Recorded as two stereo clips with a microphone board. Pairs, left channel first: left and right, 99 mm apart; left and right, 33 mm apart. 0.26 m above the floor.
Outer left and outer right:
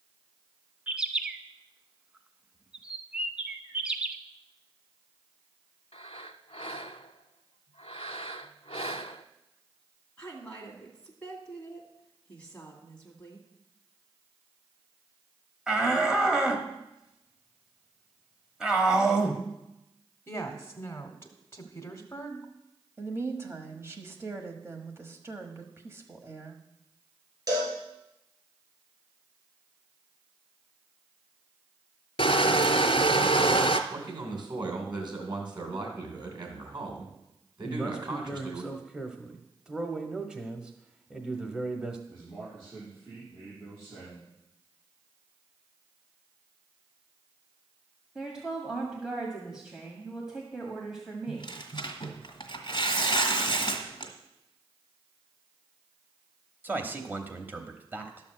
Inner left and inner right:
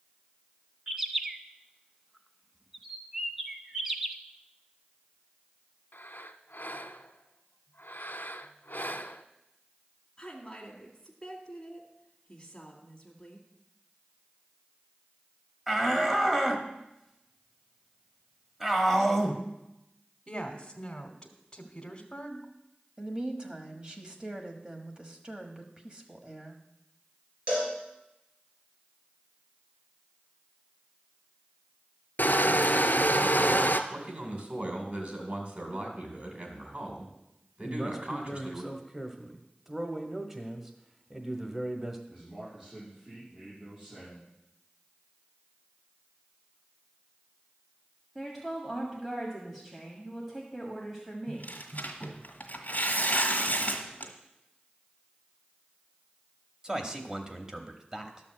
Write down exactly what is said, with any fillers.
I might have expected it, he sobbed miserably. Ah! Oh! Yes, now, t- to Petersburg? In the meantime, she stared at them with a stern but peaceful air. Working on the soil that is at once their livelihood and their home, they do not consciously... You must prepare yourself carefully. Throw away no chance, and do the very best. His moccasined feet made no sound. There are twelve armed guards in this train who will take their orders from me. So I seek one to interpret that.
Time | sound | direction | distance
0.9 | a bird | 10° right (ahead or behind) | 0.7 m
5.9 | breathing | 75° left (ahead or behind) | 0.5 m
10.2 | a woman speaking | 10° left (ahead or behind) | 2 m
15.7 | a shout | 10° right (ahead or behind) | 1.3 m
20.3 | a woman speaking | 25° left (ahead or behind) | 1.0 m
23.0 | a woman speaking | 30° right (ahead or behind) | 1.2 m
27.5 | a cowbell | 40° right (ahead or behind) | 4 m
32.2 | crushing | 70° left (ahead or behind) | 0.7 m
33.9 | a man speaking | 50° right (ahead or behind) | 2.5 m
37.6 | a man speaking | 10° right (ahead or behind) | 0.9 m
42.1 | a man speaking | 30° right (ahead or behind) | 7 m
48.1 | a woman speaking | 5° right (ahead or behind) | 1.5 m
51.3 | tearing paper | 50° left (ahead or behind) | 1.4 m
56.6 | a man speaking | 20° right (ahead or behind) | 0.9 m